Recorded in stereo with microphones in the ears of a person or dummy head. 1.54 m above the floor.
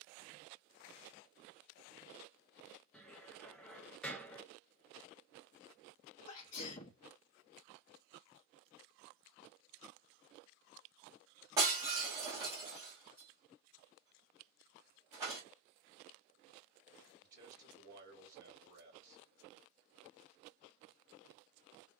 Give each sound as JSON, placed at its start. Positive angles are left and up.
{"t": 2.9, "sound": "a cupboard door", "side_deg": 5, "distance_m": 0.8}
{"t": 6.3, "sound": "a sneeze", "side_deg": 35, "distance_m": 0.7}
{"t": 11.6, "sound": "breaking glass", "side_deg": -20, "distance_m": 1.7}
{"t": 17.2, "sound": "a man speaking", "side_deg": -55, "distance_m": 2.5}